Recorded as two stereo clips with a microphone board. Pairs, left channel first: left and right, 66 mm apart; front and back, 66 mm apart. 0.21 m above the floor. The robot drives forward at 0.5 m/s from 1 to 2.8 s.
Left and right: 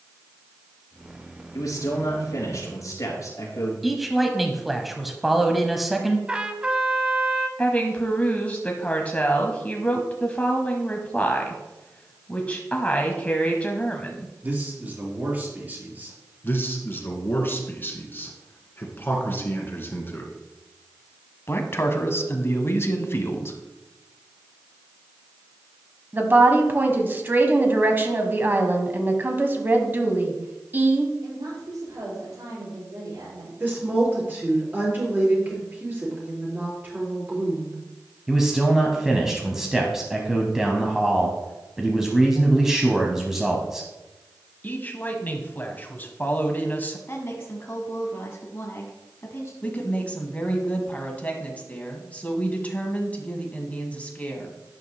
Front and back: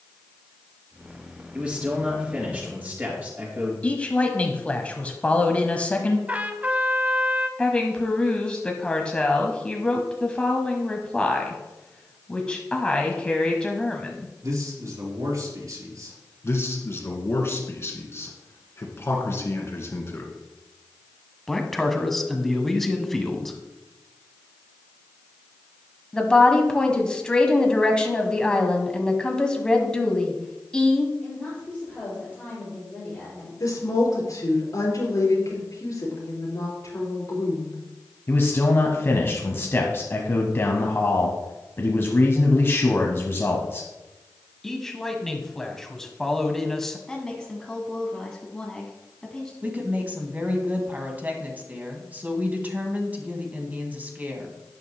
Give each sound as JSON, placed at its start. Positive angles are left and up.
{"t": 1.5, "sound": "a man speaking", "azimuth_deg": 110, "distance_m": 4.0}
{"t": 3.8, "sound": "a man speaking", "azimuth_deg": -5, "distance_m": 1.0}
{"t": 6.3, "sound": "a trumpet", "azimuth_deg": -145, "distance_m": 0.8}
{"t": 7.6, "sound": "a woman speaking", "azimuth_deg": 55, "distance_m": 1.0}
{"t": 14.4, "sound": "a man speaking", "azimuth_deg": -150, "distance_m": 4.5}
{"t": 16.4, "sound": "a man speaking", "azimuth_deg": 40, "distance_m": 2.0}
{"t": 21.5, "sound": "a man speaking", "azimuth_deg": 85, "distance_m": 1.3}
{"t": 26.1, "sound": "a woman speaking", "azimuth_deg": -65, "distance_m": 1.4}
{"t": 31.2, "sound": "a woman speaking", "azimuth_deg": -80, "distance_m": 6.0}
{"t": 33.6, "sound": "a woman speaking", "azimuth_deg": -30, "distance_m": 5.0}
{"t": 38.3, "sound": "a man speaking", "azimuth_deg": -10, "distance_m": 1.2}
{"t": 44.6, "sound": "a man speaking", "azimuth_deg": 80, "distance_m": 1.4}
{"t": 47.1, "sound": "a woman speaking", "azimuth_deg": 75, "distance_m": 1.5}
{"t": 49.6, "sound": "a woman speaking", "azimuth_deg": 140, "distance_m": 1.9}